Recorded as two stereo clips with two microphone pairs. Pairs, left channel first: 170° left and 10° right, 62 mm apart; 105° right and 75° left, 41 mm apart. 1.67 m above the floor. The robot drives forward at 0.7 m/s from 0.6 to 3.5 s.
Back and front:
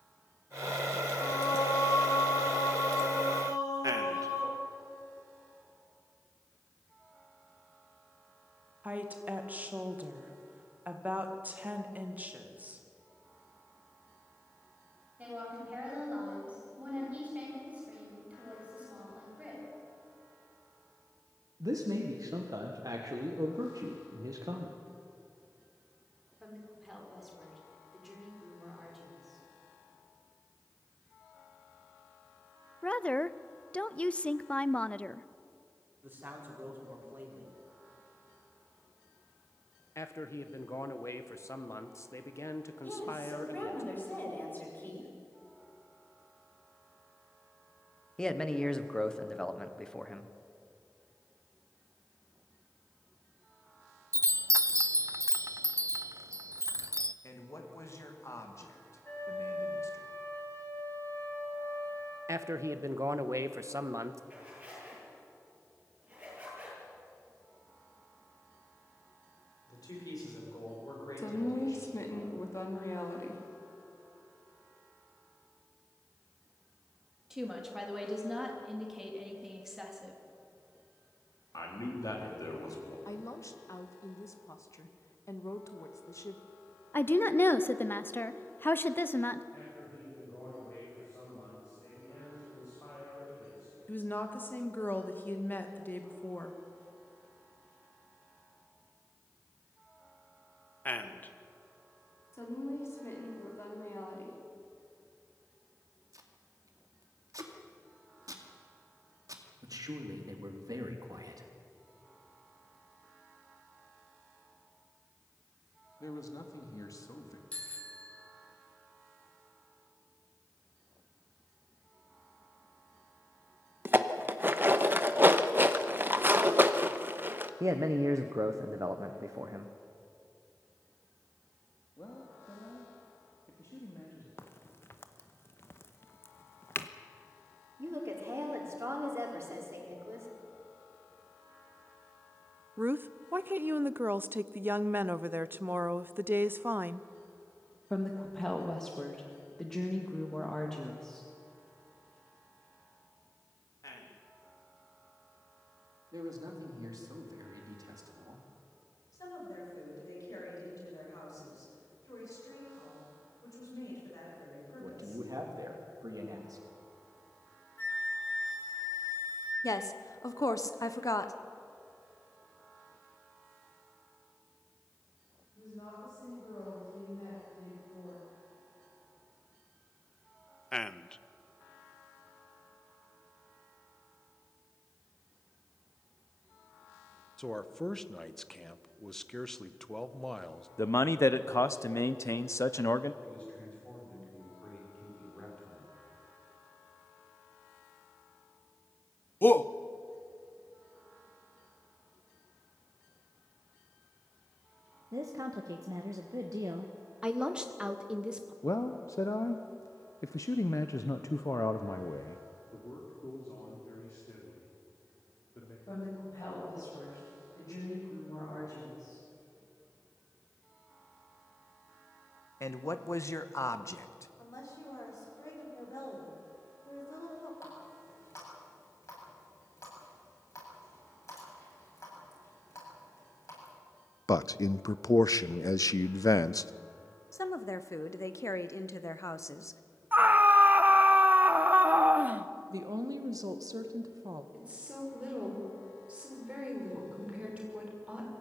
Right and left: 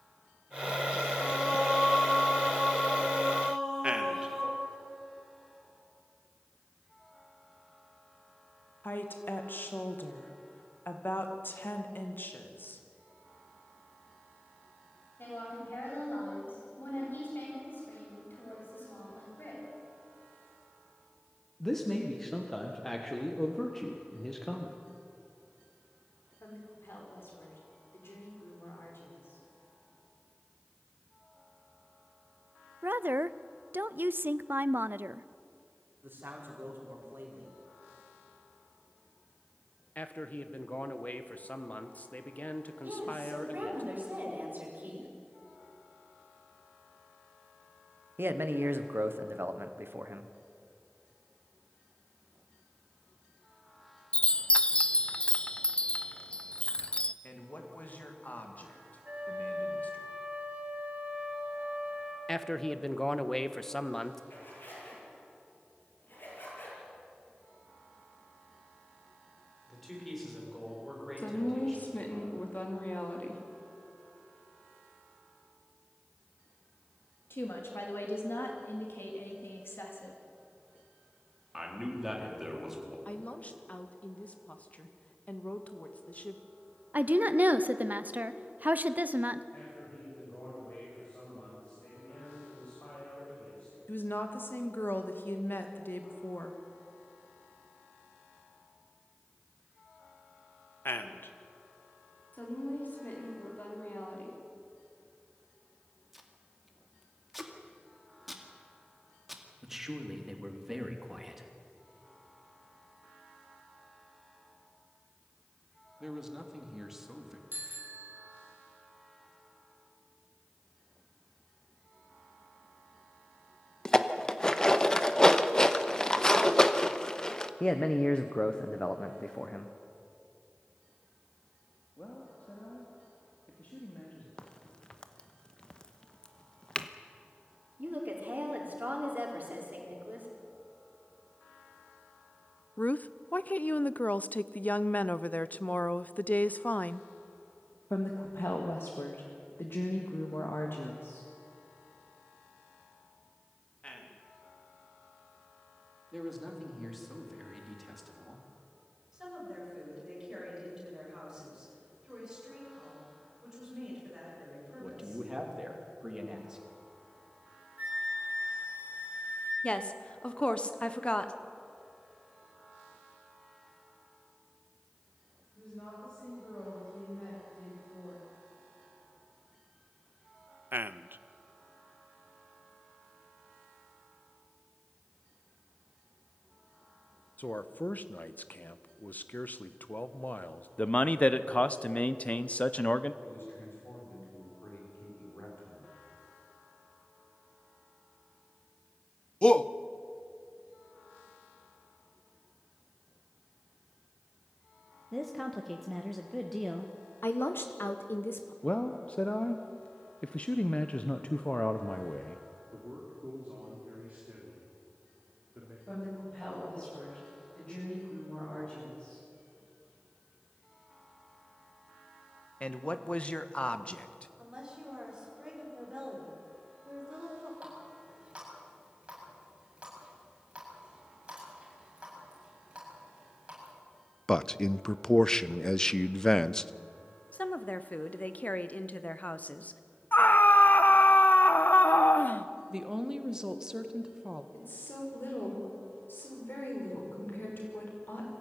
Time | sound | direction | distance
1.2 | singing | 165° left | 1.0 m
3.8 | a man speaking | 10° left | 2.5 m
8.8 | a woman speaking | 75° right | 2 m
15.2 | a woman speaking | 75° right | 9 m
21.6 | a man speaking | 25° right | 1.6 m
26.4 | a woman speaking | 100° right | 5.5 m
32.8 | a woman speaking | 105° left | 0.5 m
36.0 | a man speaking | 45° left | 5 m
40.0 | a man speaking | 155° right | 1.3 m
42.8 | a woman speaking | 115° left | 6 m
48.2 | a man speaking | 95° left | 1.3 m
54.1 | a chime | 40° right | 0.5 m
57.2 | a man speaking | 150° right | 2.5 m
59.0 | a flute | 120° left | 7 m
62.3 | a man speaking | 25° right | 1.0 m
64.3 | a zipper | 80° right | 8.5 m
69.7 | a man speaking | 170° left | 7 m
71.2 | a woman speaking | 150° right | 3 m
77.3 | a woman speaking | 95° right | 3.5 m
81.5 | a man speaking | 155° left | 4 m
83.0 | a woman speaking | 160° right | 1.8 m
86.9 | a woman speaking | 120° left | 0.8 m
89.5 | a man speaking | 140° right | 7.5 m
93.9 | a woman speaking | 135° right | 1.9 m
100.8 | a man speaking | 130° right | 1.6 m
102.3 | a woman speaking | 145° right | 4.5 m
106.1 | tape being pulled | 10° right | 2 m
109.6 | a man speaking | 5° right | 3 m
116.0 | a man speaking | 155° left | 2.5 m
117.5 | a bicycle bell | 105° left | 4 m
123.8 | dishes clattering | 40° right | 0.9 m
127.6 | a man speaking | 40° right | 0.9 m
132.0 | a man speaking | 150° right | 3 m
134.4 | a crack | 165° right | 1.0 m
137.8 | a woman speaking | 35° left | 5.5 m
142.8 | a woman speaking | 60° right | 0.5 m
147.9 | a woman speaking | 110° right | 1.7 m
153.8 | a man speaking | 165° right | 3.5 m
156.1 | a man speaking | 15° right | 4 m
159.1 | a woman speaking | 150° left | 9.5 m
164.8 | a man speaking | straight ahead | 3 m
167.8 | a flute | 115° left | 4.5 m
169.6 | a woman speaking | 165° right | 1.2 m
175.6 | a woman speaking | 155° right | 7.5 m
180.7 | a man speaking | 95° left | 0.5 m
187.4 | a man speaking | 115° right | 0.8 m
190.8 | a man speaking | 160° right | 0.7 m
193.2 | a man speaking | 120° right | 6.5 m
199.4 | a shout | 160° right | 0.7 m
205.1 | a woman speaking | 15° right | 1.2 m
207.2 | a woman speaking | 85° right | 1.2 m
208.6 | a man speaking | 165° right | 0.9 m
212.7 | a man speaking | 130° left | 3.5 m
215.9 | a woman speaking | 165° right | 8.5 m
222.6 | a man speaking | 165° right | 1.1 m
224.4 | a woman speaking | 145° left | 6 m
227.6 | a running tap | 135° left | 7 m
234.3 | a man speaking | straight behind | 0.5 m
237.3 | a woman speaking | 155° right | 0.9 m
240.1 | a scream | 70° right | 1.0 m
242.7 | a woman speaking | 5° left | 1.6 m
244.5 | a woman speaking | 80° right | 6 m